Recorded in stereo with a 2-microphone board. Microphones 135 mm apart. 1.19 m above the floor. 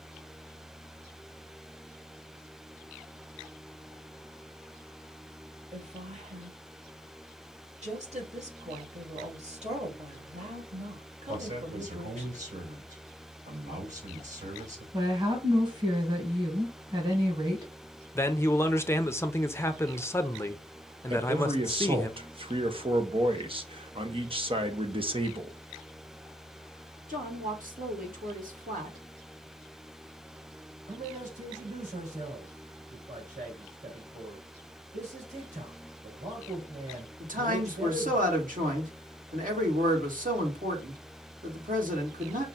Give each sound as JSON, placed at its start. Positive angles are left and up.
{"t": 5.7, "sound": "a woman speaking", "side_deg": -55, "distance_m": 1.8}
{"t": 11.3, "sound": "a man speaking", "side_deg": -60, "distance_m": 4.0}
{"t": 14.9, "sound": "a woman speaking", "side_deg": -30, "distance_m": 1.4}
{"t": 18.1, "sound": "a man speaking", "side_deg": 20, "distance_m": 0.5}
{"t": 21.1, "sound": "a man speaking", "side_deg": -40, "distance_m": 0.9}
{"t": 27.1, "sound": "a woman speaking", "side_deg": -75, "distance_m": 1.6}
{"t": 30.9, "sound": "a man speaking", "side_deg": -55, "distance_m": 3.0}
{"t": 37.2, "sound": "a man speaking", "side_deg": -75, "distance_m": 1.9}